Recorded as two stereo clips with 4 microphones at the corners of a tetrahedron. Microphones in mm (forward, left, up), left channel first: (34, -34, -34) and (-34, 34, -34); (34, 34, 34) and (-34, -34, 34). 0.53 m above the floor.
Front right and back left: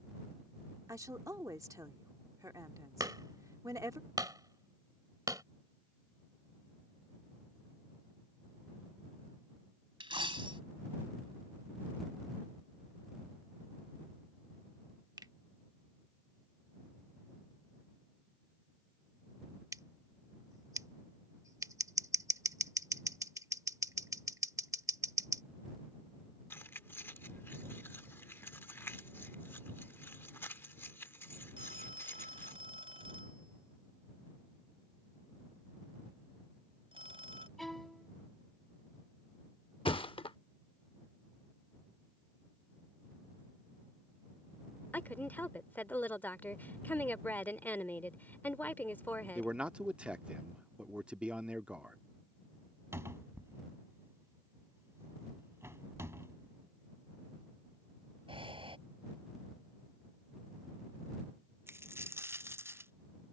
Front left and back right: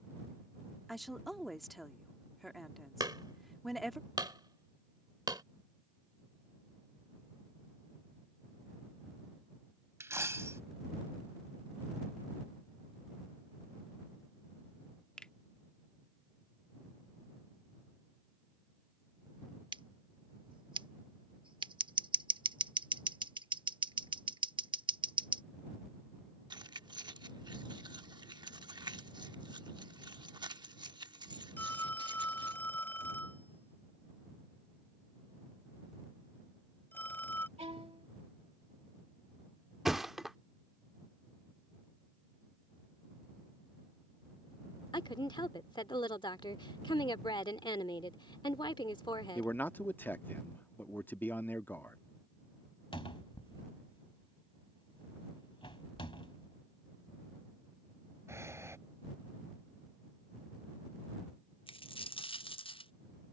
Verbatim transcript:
"I shall always tell you," her aunt answered. "Whenever "I couldn't help it," said the little doctor, coming up red and animated, and wiping his forehead. They were not to attack them, but were to be on their guard.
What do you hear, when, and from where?
0.9 s a woman speaking: 135° left
3.0 s hammering: straight behind
10.0 s a dropped coin: 160° left
15.2 s a finger snap: 125° left
19.7 s scissors: 170° right
26.5 s keys jangling: 105° right
31.6 s a phone ringing: 115° left
37.6 s a violin: 130° right
39.9 s a thud: 50° right
44.9 s a woman speaking: 25° left
49.4 s a man speaking: 75° left
52.9 s a cupboard door: 75° left
58.3 s breathing: 160° left
61.7 s a dropped coin: 70° left